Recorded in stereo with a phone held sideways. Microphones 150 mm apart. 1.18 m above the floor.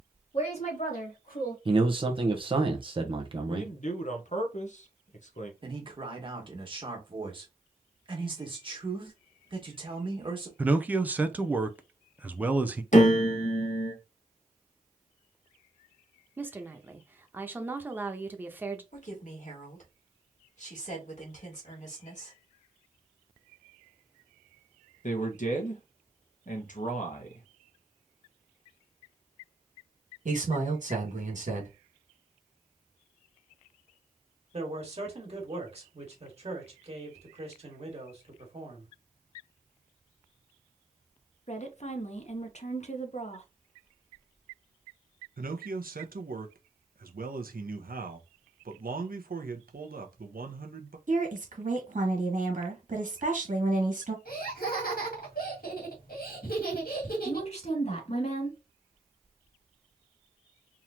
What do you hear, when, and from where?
0.3 s a woman speaking: 40° left (ahead or behind), 1.4 m; by 1.6 s 65° left (ahead or behind), 1.6 m
1.6 s a man speaking: 35° right (ahead or behind), 1.0 m
3.5 s a man speaking: 55° left (ahead or behind), 0.8 m
5.6 s a man speaking: 35° right (ahead or behind), 1.7 m
10.6 s a man speaking: 10° right (ahead or behind), 0.5 m
12.9 s a piano: 55° left (ahead or behind), 1.3 m
16.4 s a woman speaking: 15° right (ahead or behind), 0.9 m
18.9 s a woman speaking: 55° left (ahead or behind), 1.8 m
25.0 s a man speaking: 55° left (ahead or behind), 1.3 m
30.2 s a man speaking: 60° right (ahead or behind), 1.8 m
34.5 s a man speaking: 45° right (ahead or behind), 1.8 m
41.5 s a woman speaking: 50° left (ahead or behind), 0.9 m
45.4 s a man speaking: 75° right (ahead or behind), 0.9 m
51.1 s a woman speaking: 60° right (ahead or behind), 1.9 m
54.2 s laughter: 80° left, 1.7 m
57.2 s a woman speaking: 45° left (ahead or behind), 2 m